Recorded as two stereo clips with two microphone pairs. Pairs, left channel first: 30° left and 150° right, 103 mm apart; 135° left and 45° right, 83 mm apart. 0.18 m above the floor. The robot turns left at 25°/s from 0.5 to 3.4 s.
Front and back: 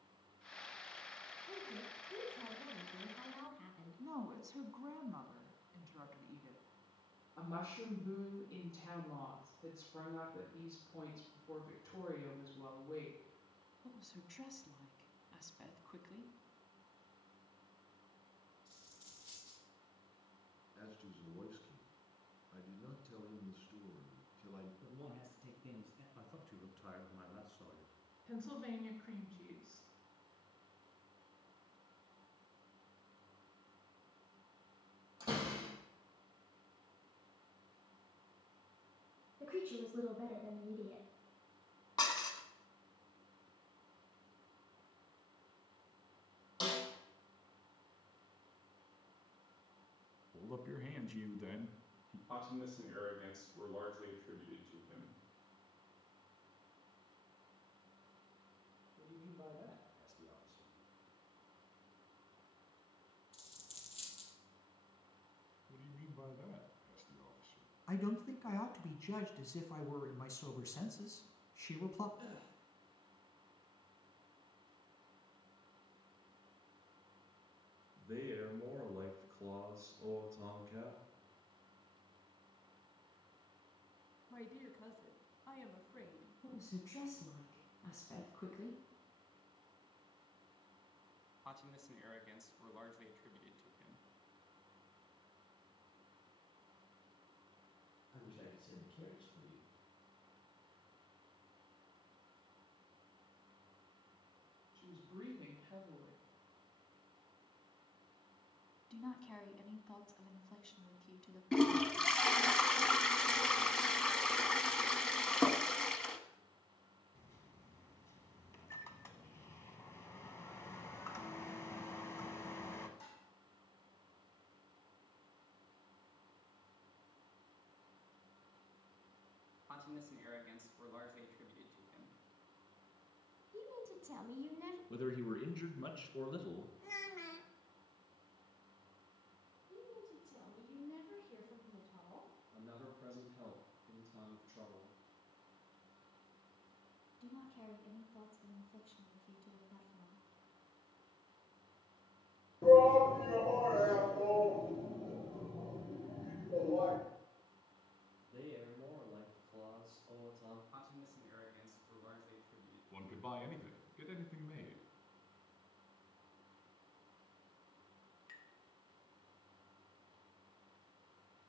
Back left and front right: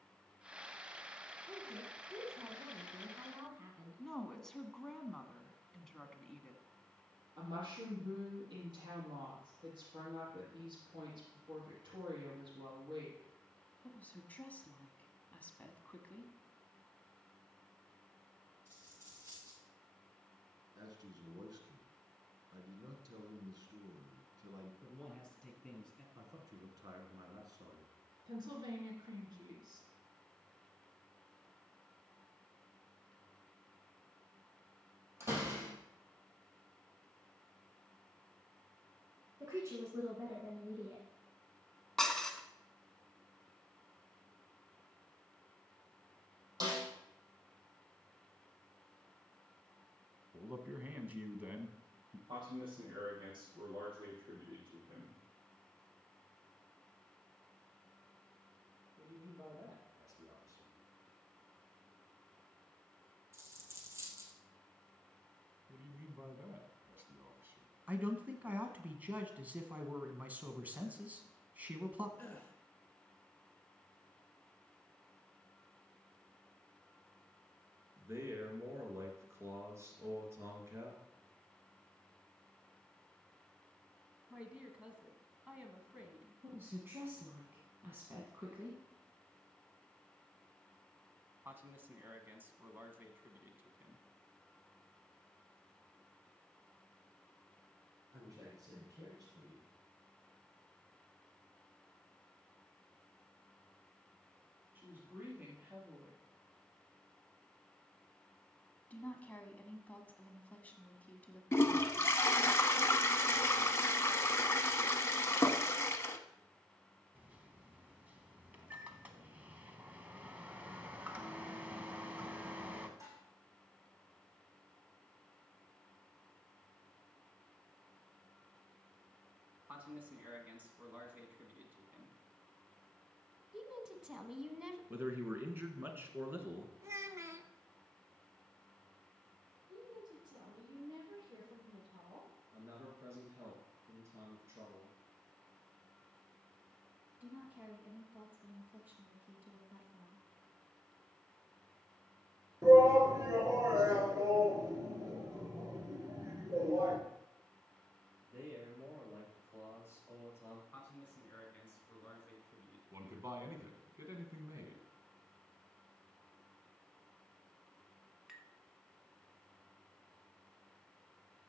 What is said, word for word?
Please tell Dorothy how all happened. No, it's her grandmother, interrupted Edith. A mushroom boon in town logs had sprung up at these points before Victoria was well awake. What was her dress like? Asked Beth quickly. Ashley Zawoyski. I did not tell him the story till I... But one has to take things... I thought you looked tired when I last saw you. Pennsylvania cream cheese. The creature was little better than an idiot. Hold up your hands, you, then. Haughtiness and arrogance were largely attributed to him. What do you mean by that? Asked the officer. What do you mean by that? Asked the officer. I don't think I ought to be judged as if I were in my sober senses, she replied. They are more like the claws of a tomcat. My dear cousin, I am afraid. What was her dress like? Asked Beth quickly. Haughtiness and arrogance were largely attributed to him. I wish I could send carrots for you. She was breathing heavily. Do not carry any thoughts of an affliction with you to the future. Haughtiness and arrogance were largely attributed to him. You mean to tell me you never... Whether he were injured much or little... Mama! You mean to tell me you never hear from him at all? Another present help in time of trouble. Do not carry any thoughts of an affliction with you to the platform. Drop your heart, asshole! For what? They are more like the claws of a tom. Haughtiness and arrogance were largely attributed. One could buy anything, get anything made.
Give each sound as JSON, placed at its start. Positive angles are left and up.
{"t": 1.5, "sound": "a woman speaking", "azimuth_deg": -15, "distance_m": 1.5}
{"t": 4.0, "sound": "a woman speaking", "azimuth_deg": -145, "distance_m": 1.2}
{"t": 7.4, "sound": "a woman speaking", "azimuth_deg": -20, "distance_m": 5.0}
{"t": 13.8, "sound": "a woman speaking", "azimuth_deg": 120, "distance_m": 1.0}
{"t": 18.6, "sound": "a dropped coin", "azimuth_deg": -100, "distance_m": 6.5}
{"t": 20.8, "sound": "a man speaking", "azimuth_deg": -45, "distance_m": 1.6}
{"t": 24.8, "sound": "a man speaking", "azimuth_deg": -140, "distance_m": 3.5}
{"t": 26.1, "sound": "a man speaking", "azimuth_deg": -65, "distance_m": 1.8}
{"t": 28.3, "sound": "a woman speaking", "azimuth_deg": -50, "distance_m": 3.0}
{"t": 35.2, "sound": "a door slam", "azimuth_deg": -100, "distance_m": 3.5}
{"t": 39.4, "sound": "a woman speaking", "azimuth_deg": -85, "distance_m": 2.0}
{"t": 42.0, "sound": "dishes clattering", "azimuth_deg": 55, "distance_m": 1.1}
{"t": 46.6, "sound": "a snare drum", "azimuth_deg": -5, "distance_m": 6.0}
{"t": 50.3, "sound": "a man speaking", "azimuth_deg": -70, "distance_m": 1.0}
{"t": 52.3, "sound": "a man speaking", "azimuth_deg": -60, "distance_m": 5.0}
{"t": 59.0, "sound": "a man speaking", "azimuth_deg": -95, "distance_m": 3.5}
{"t": 63.3, "sound": "a dropped coin", "azimuth_deg": 10, "distance_m": 2.0}
{"t": 65.7, "sound": "a man speaking", "azimuth_deg": -35, "distance_m": 1.3}
{"t": 67.9, "sound": "a man speaking", "azimuth_deg": 10, "distance_m": 1.2}
{"t": 72.2, "sound": "a gasp", "azimuth_deg": -160, "distance_m": 1.8}
{"t": 78.0, "sound": "a man speaking", "azimuth_deg": -95, "distance_m": 2.5}
{"t": 84.3, "sound": "a woman speaking", "azimuth_deg": 10, "distance_m": 1.7}
{"t": 86.4, "sound": "a woman speaking", "azimuth_deg": -5, "distance_m": 1.9}
{"t": 91.5, "sound": "a man speaking", "azimuth_deg": -70, "distance_m": 1.1}
{"t": 98.1, "sound": "a man speaking", "azimuth_deg": 0, "distance_m": 5.0}
{"t": 104.8, "sound": "a woman speaking", "azimuth_deg": -110, "distance_m": 3.5}
{"t": 108.9, "sound": "a woman speaking", "azimuth_deg": 100, "distance_m": 1.2}
{"t": 111.5, "sound": "a toilet flushing", "azimuth_deg": 105, "distance_m": 0.7}
{"t": 117.2, "sound": "a microwave", "azimuth_deg": 5, "distance_m": 1.0}
{"t": 123.0, "sound": "dishes clattering", "azimuth_deg": 10, "distance_m": 7.0}
{"t": 129.7, "sound": "a man speaking", "azimuth_deg": -95, "distance_m": 1.9}
{"t": 133.5, "sound": "a woman speaking", "azimuth_deg": -120, "distance_m": 1.1}
{"t": 134.9, "sound": "a man speaking", "azimuth_deg": 15, "distance_m": 1.6}
{"t": 136.8, "sound": "a child speaking", "azimuth_deg": -15, "distance_m": 0.7}
{"t": 139.7, "sound": "a woman speaking", "azimuth_deg": -25, "distance_m": 3.5}
{"t": 142.5, "sound": "a man speaking", "azimuth_deg": -95, "distance_m": 2.0}
{"t": 147.2, "sound": "a woman speaking", "azimuth_deg": 25, "distance_m": 3.0}
{"t": 152.6, "sound": "a shout", "azimuth_deg": 0, "distance_m": 2.5}
{"t": 158.2, "sound": "a man speaking", "azimuth_deg": -110, "distance_m": 4.5}
{"t": 160.7, "sound": "a man speaking", "azimuth_deg": -170, "distance_m": 1.7}
{"t": 162.9, "sound": "a man speaking", "azimuth_deg": -40, "distance_m": 1.7}
{"t": 168.3, "sound": "tapping", "azimuth_deg": 40, "distance_m": 1.1}